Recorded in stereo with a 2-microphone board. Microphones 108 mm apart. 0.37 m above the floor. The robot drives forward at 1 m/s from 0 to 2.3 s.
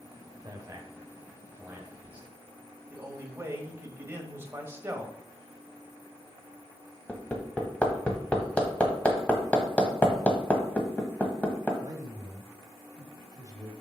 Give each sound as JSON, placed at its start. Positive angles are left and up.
{"t": 0.4, "sound": "a man speaking", "side_deg": -35, "distance_m": 1.0}
{"t": 2.9, "sound": "a man speaking", "side_deg": -20, "distance_m": 1.4}
{"t": 7.1, "sound": "hammering", "side_deg": 10, "distance_m": 1.3}
{"t": 11.8, "sound": "a man speaking", "side_deg": -35, "distance_m": 1.3}